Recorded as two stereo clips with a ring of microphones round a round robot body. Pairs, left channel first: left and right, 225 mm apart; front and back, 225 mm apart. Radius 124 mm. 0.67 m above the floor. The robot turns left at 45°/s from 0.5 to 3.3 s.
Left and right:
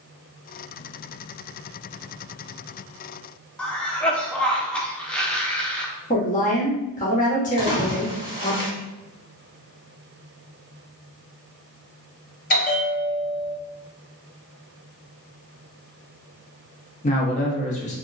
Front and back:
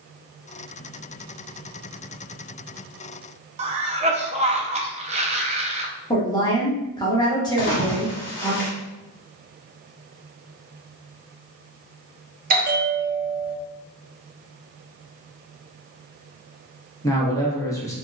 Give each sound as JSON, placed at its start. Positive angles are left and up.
{"t": 3.6, "sound": "a cough", "azimuth_deg": 170, "distance_m": 0.6}
{"t": 6.1, "sound": "a woman speaking", "azimuth_deg": 60, "distance_m": 1.3}
{"t": 7.6, "sound": "a splash", "azimuth_deg": -25, "distance_m": 1.4}
{"t": 12.5, "sound": "a bell", "azimuth_deg": 140, "distance_m": 0.6}
{"t": 17.0, "sound": "a man speaking", "azimuth_deg": 65, "distance_m": 1.1}